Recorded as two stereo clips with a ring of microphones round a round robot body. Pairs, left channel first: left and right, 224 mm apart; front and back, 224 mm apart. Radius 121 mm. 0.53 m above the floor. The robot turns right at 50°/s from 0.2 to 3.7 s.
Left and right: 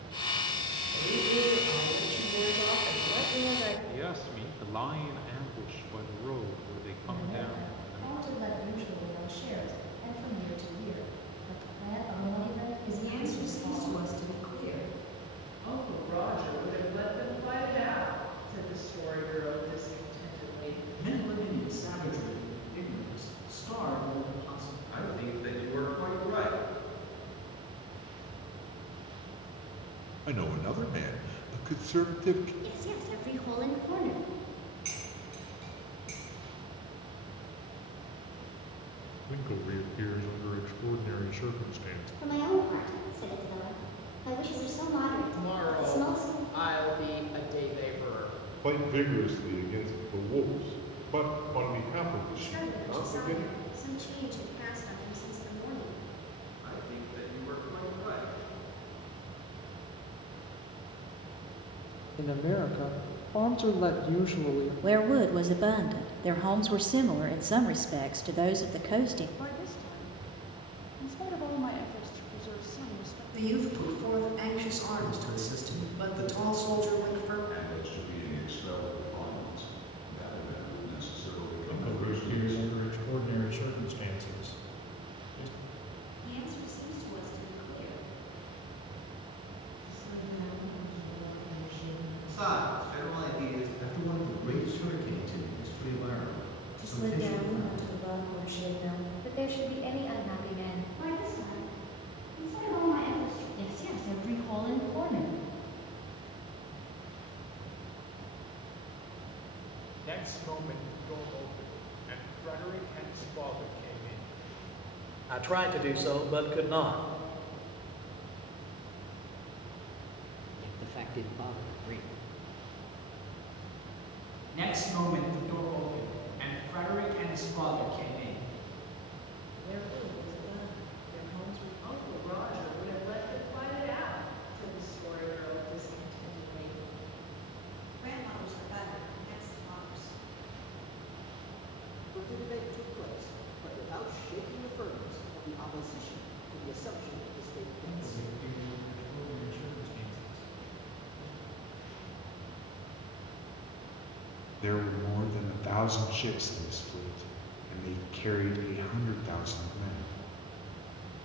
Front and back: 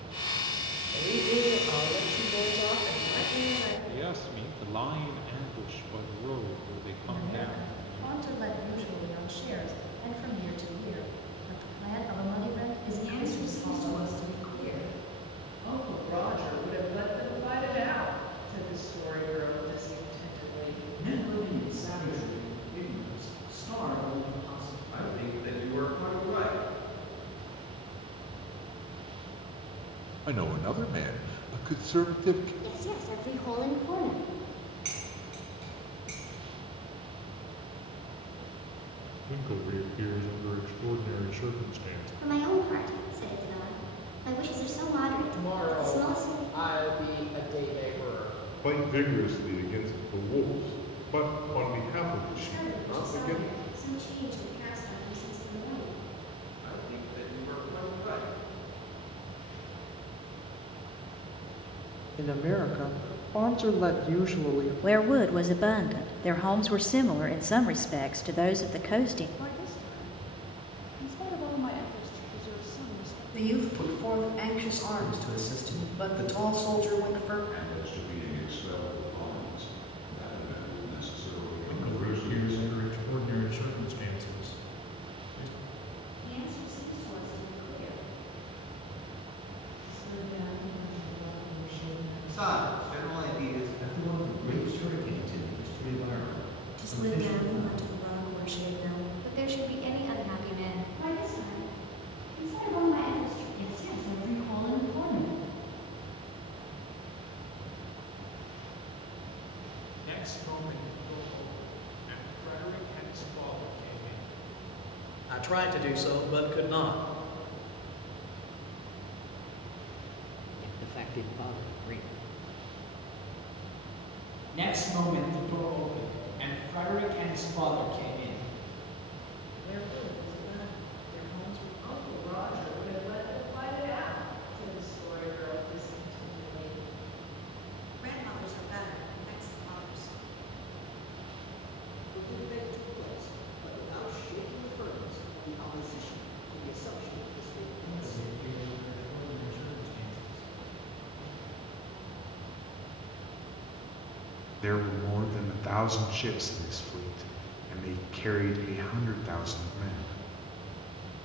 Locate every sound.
0.9 s a woman speaking: 135° right, 2.5 m; by 3.8 s 5° left, 2.5 m
3.9 s a man speaking: 165° right, 0.8 m
7.1 s a woman speaking: 155° right, 2.5 m
13.0 s a woman speaking: 15° left, 4 m
15.6 s a woman speaking: 135° right, 3 m
20.9 s a man speaking: 100° left, 4.5 m
24.9 s a woman speaking: 60° left, 4 m
30.3 s a man speaking: 125° right, 0.8 m
32.6 s a woman speaking: 70° right, 1.8 m
34.9 s cutlery clinking: 140° right, 3.5 m
39.3 s a man speaking: 125° left, 1.1 m
42.2 s a woman speaking: 155° left, 2 m
45.3 s a woman speaking: 75° left, 1.2 m
48.6 s a man speaking: 40° right, 2.0 m
52.4 s a woman speaking: 60° left, 3.5 m
56.6 s a woman speaking: 135° right, 5 m
62.2 s a woman speaking: 85° left, 0.9 m
64.8 s a woman speaking: 75° right, 0.6 m
69.4 s a woman speaking: 45° left, 1.2 m
73.3 s a man speaking: 85° right, 3 m
77.5 s a man speaking: 95° left, 4.5 m
81.7 s a man speaking: 30° left, 2.5 m
86.2 s a woman speaking: 95° left, 4 m
89.8 s a woman speaking: 130° right, 3 m
92.2 s a man speaking: 95° right, 5 m
93.8 s a man speaking: 125° left, 3 m
96.8 s a woman speaking: 170° left, 2.5 m
99.2 s a woman speaking: 170° left, 1.8 m
101.0 s a woman speaking: 130° right, 5 m
103.6 s a woman speaking: 15° left, 3.5 m
110.0 s a man speaking: 10° left, 2.0 m
115.3 s a man speaking: 10° right, 1.8 m
120.6 s a man speaking: 40° right, 1.3 m
124.5 s a man speaking: 115° right, 4 m
129.6 s a woman speaking: 40° right, 1.6 m
131.8 s a woman speaking: 95° left, 6 m
138.0 s a woman speaking: 155° right, 3.5 m
142.1 s a man speaking: 20° left, 1.7 m
147.8 s a man speaking: 30° left, 6 m
154.6 s a man speaking: 95° left, 1.2 m